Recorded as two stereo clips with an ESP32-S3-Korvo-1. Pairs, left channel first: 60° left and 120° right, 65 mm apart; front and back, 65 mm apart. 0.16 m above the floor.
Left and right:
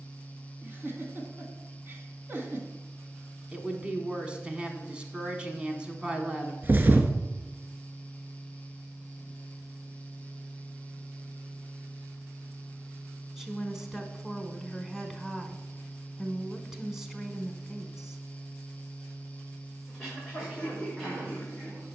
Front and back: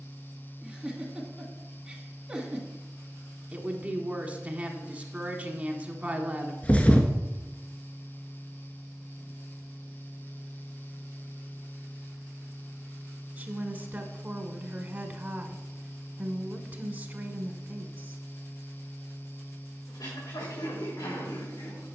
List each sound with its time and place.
0.6 s a giggle: 120° right, 1.7 m
3.5 s a woman speaking: 165° right, 1.2 m
6.6 s a thud: 65° right, 1.0 m
13.4 s a woman speaking: 160° left, 1.2 m
19.9 s throat clearing: 25° right, 5.5 m